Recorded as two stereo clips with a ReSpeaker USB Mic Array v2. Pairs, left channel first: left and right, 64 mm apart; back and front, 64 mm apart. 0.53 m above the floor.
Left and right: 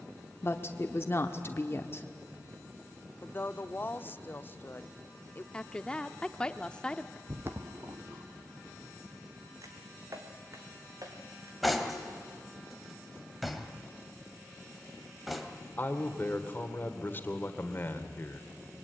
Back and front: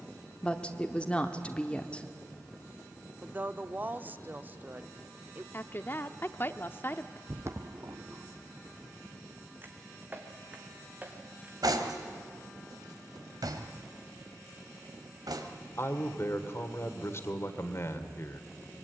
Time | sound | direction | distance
0.4 | a woman speaking | 115° left | 1.0 m
3.2 | a woman speaking | 50° left | 0.8 m
5.5 | a woman speaking | 155° left | 0.8 m
7.3 | footsteps | 35° right | 1.5 m
11.6 | cutlery clinking | straight ahead | 1.8 m
15.8 | a man speaking | 140° left | 1.8 m